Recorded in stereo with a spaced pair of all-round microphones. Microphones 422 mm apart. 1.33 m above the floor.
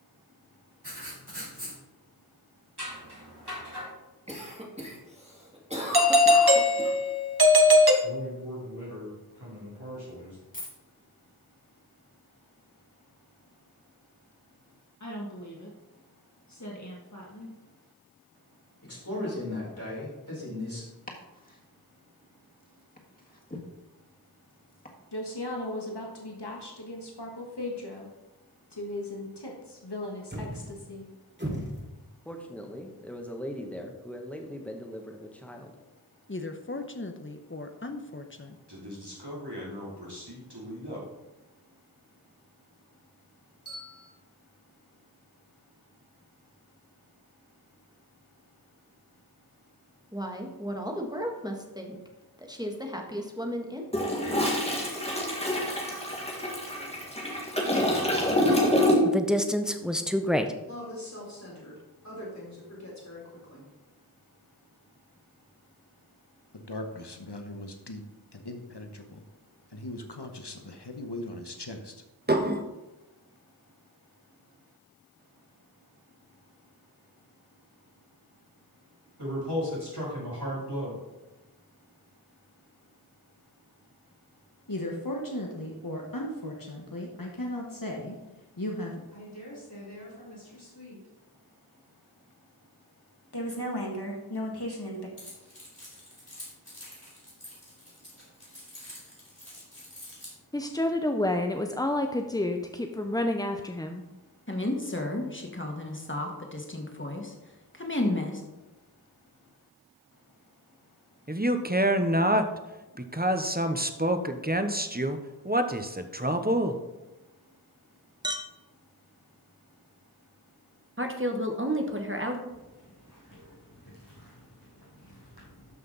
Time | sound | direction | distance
0.8 | writing | 75° right (ahead or behind) | 3.5 m
2.8 | scissors | 80° right | 4 m
4.3 | a cough | 15° right (ahead or behind) | 2 m
5.9 | a doorbell | 65° right (ahead or behind) | 1.0 m
8.0 | a man speaking | 75° right (ahead or behind) | 3.5 m
10.5 | a dropped coin | 20° left (ahead or behind) | 1.7 m
15.0 | a woman speaking | 45° left (ahead or behind) | 1.5 m
18.8 | a man speaking | 55° left (ahead or behind) | 5 m
21.1 | chopping | 20° left (ahead or behind) | 1.6 m
25.1 | a woman speaking | 80° left | 1.5 m
30.3 | a thud | 25° right (ahead or behind) | 1.6 m
32.2 | a man speaking | 5° left (ahead or behind) | 1.0 m
36.3 | a woman speaking | 30° left (ahead or behind) | 0.7 m
38.7 | a man speaking | 80° right | 3 m
43.6 | a bell | 75° left (ahead or behind) | 4 m
50.1 | a woman speaking | 10° right (ahead or behind) | 1.3 m
53.9 | a toilet flushing | 15° left (ahead or behind) | 1.8 m
59.0 | a woman speaking | centre (ahead or behind) | 0.5 m
60.7 | a woman speaking | 45° left (ahead or behind) | 4 m
66.5 | a man speaking | 85° left | 1.1 m
72.3 | dishes clattering | 25° right (ahead or behind) | 0.7 m
79.2 | a man speaking | 80° right | 5.5 m
84.7 | a woman speaking | 55° left (ahead or behind) | 1.2 m
89.1 | a woman speaking | 75° left (ahead or behind) | 5.5 m
93.3 | a woman speaking | 70° left (ahead or behind) | 2 m
95.2 | keys jangling | 40° left (ahead or behind) | 4.5 m
100.5 | a woman speaking | 10° left (ahead or behind) | 0.5 m
104.5 | a woman speaking | 30° left (ahead or behind) | 1.6 m
111.3 | a man speaking | 25° right (ahead or behind) | 0.7 m
118.2 | a clink | 10° right (ahead or behind) | 0.6 m
121.0 | a woman speaking | 30° right (ahead or behind) | 1.1 m
122.5 | footsteps | 45° left (ahead or behind) | 5 m